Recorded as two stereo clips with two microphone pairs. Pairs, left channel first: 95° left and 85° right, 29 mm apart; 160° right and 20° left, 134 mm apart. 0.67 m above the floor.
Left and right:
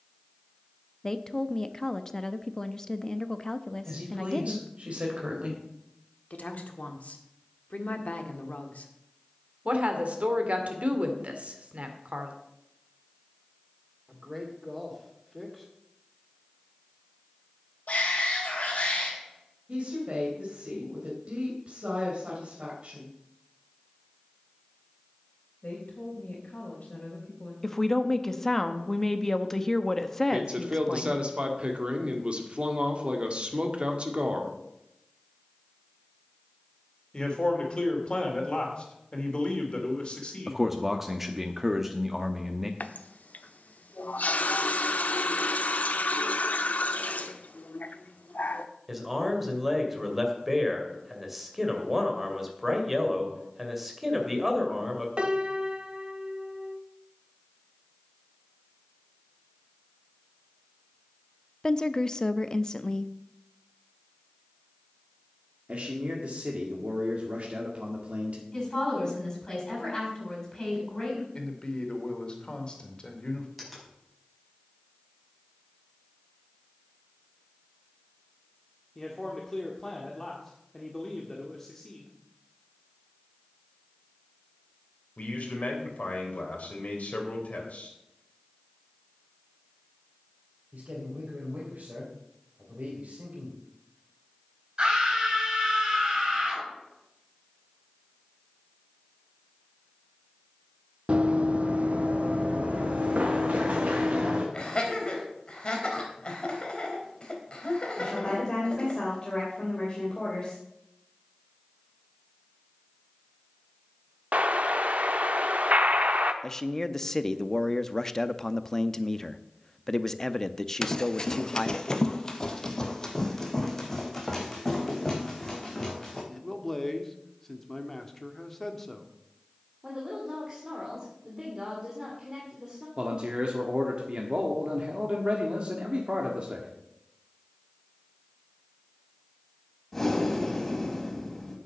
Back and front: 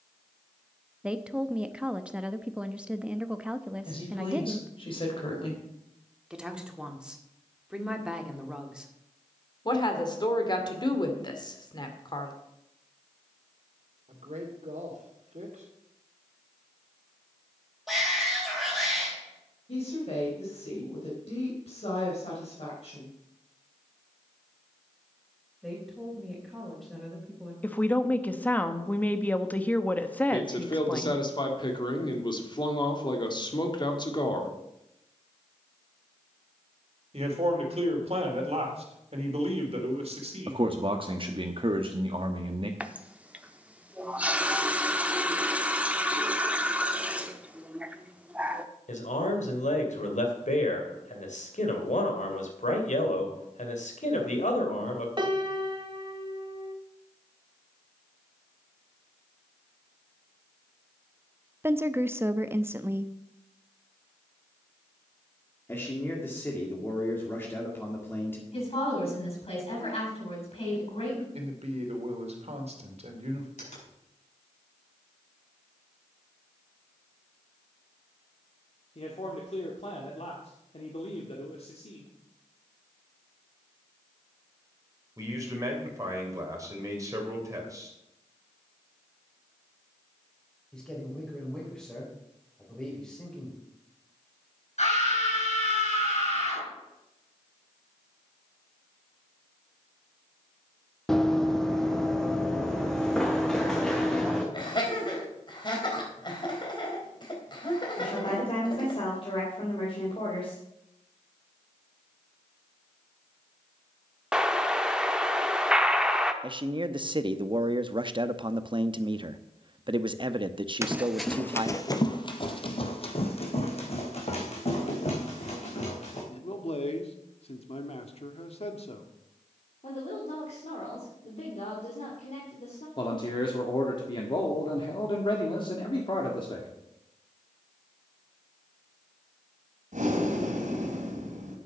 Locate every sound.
1.0 s a woman speaking: 80° left, 0.6 m
3.9 s a woman speaking: 120° right, 3.5 m
6.3 s a woman speaking: 100° left, 1.6 m
9.7 s a woman speaking: 110° right, 1.9 m
14.1 s a man speaking: 5° left, 2 m
17.9 s a shout: 105° left, 3.5 m
19.7 s a woman speaking: 125° right, 3 m
25.6 s a woman speaking: 110° left, 3.5 m
27.6 s a woman speaking: 145° left, 0.8 m
30.3 s a man speaking: 115° right, 1.7 m
37.1 s a man speaking: 50° left, 2.5 m
40.5 s a man speaking: 10° right, 0.8 m
42.8 s a running tap: 95° left, 0.8 m
48.9 s a man speaking: 165° right, 2.5 m
55.2 s a piano: 30° right, 1.5 m
61.6 s a woman speaking: 65° left, 0.6 m
65.7 s a man speaking: 90° right, 1.9 m
68.5 s a woman speaking: 165° left, 7 m
71.3 s a man speaking: 45° left, 2.5 m
73.6 s a finger snap: 175° right, 5.5 m
79.0 s a man speaking: 175° left, 1.6 m
85.2 s a man speaking: 80° left, 2.5 m
90.7 s a man speaking: 75° right, 3 m
94.8 s a scream: 135° right, 7 m
101.1 s running footsteps: 75° right, 0.9 m
104.5 s laughter: 145° left, 3.5 m
108.0 s a woman speaking: 155° left, 2.5 m
114.3 s an explosion: 65° right, 0.8 m
116.4 s a man speaking: 30° left, 0.6 m
120.8 s running footsteps: 60° left, 0.7 m; by 126.2 s 170° left, 4 m
126.3 s a man speaking: 175° left, 1.3 m
129.8 s a woman speaking: 150° right, 2.5 m
133.0 s a man speaking: 120° right, 1.4 m
139.9 s breathing: 20° left, 2 m